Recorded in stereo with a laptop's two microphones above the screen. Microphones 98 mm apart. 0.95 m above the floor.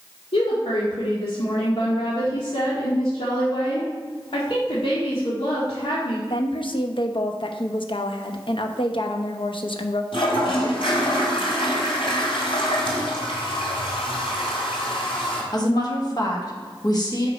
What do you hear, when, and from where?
0.3 s a woman speaking: 70° left (ahead or behind), 1.7 m
6.3 s a woman speaking: 60° left (ahead or behind), 0.8 m
10.1 s a toilet flushing: 65° left (ahead or behind), 3 m
15.5 s a woman speaking: 45° left (ahead or behind), 1.5 m